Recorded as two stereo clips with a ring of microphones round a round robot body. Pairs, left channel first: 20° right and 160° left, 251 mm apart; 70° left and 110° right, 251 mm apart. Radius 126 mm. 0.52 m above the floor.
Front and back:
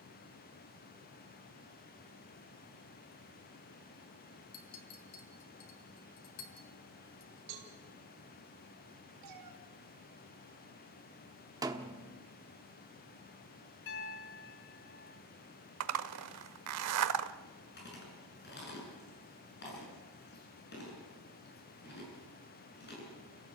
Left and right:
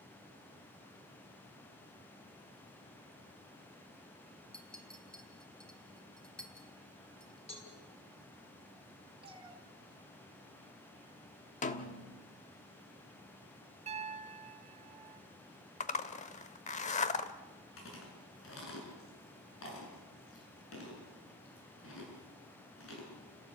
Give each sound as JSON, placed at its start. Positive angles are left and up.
{"t": 4.5, "sound": "a clink", "azimuth_deg": -20, "distance_m": 2.5}
{"t": 7.5, "sound": "a cowbell", "azimuth_deg": 135, "distance_m": 4.5}
{"t": 9.2, "sound": "a cat meowing", "azimuth_deg": 175, "distance_m": 2.5}
{"t": 11.6, "sound": "a snare drum", "azimuth_deg": 95, "distance_m": 1.2}
{"t": 13.9, "sound": "a piano", "azimuth_deg": -55, "distance_m": 1.4}
{"t": 15.8, "sound": "a zipper", "azimuth_deg": 130, "distance_m": 1.0}
{"t": 17.8, "sound": "chewing", "azimuth_deg": 30, "distance_m": 7.0}